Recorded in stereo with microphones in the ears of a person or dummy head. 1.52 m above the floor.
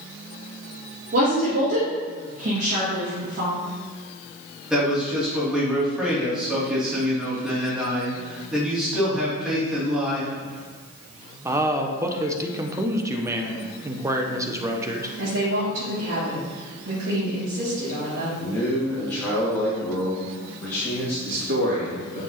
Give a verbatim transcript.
Wasn't it bolted? Came sharply from Fallen. That was just what we were afraid of, Sophia Semyonovna and I. Then you still have faith in life. Ah, what has decomposed you, ma'am? Inquired Missus Rogers. As they walked to the cabin, McLean insisted on a new and childlike world, which she is the story of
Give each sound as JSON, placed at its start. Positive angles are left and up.
{"t": 1.1, "sound": "a woman speaking", "side_deg": -55, "distance_m": 1.9}
{"t": 4.7, "sound": "a man speaking", "side_deg": -5, "distance_m": 2.5}
{"t": 11.4, "sound": "a man speaking", "side_deg": -15, "distance_m": 0.7}
{"t": 15.2, "sound": "a woman speaking", "side_deg": -70, "distance_m": 2.0}
{"t": 18.4, "sound": "a man speaking", "side_deg": 10, "distance_m": 1.9}
{"t": 21.2, "sound": "a man speaking", "side_deg": -70, "distance_m": 2.5}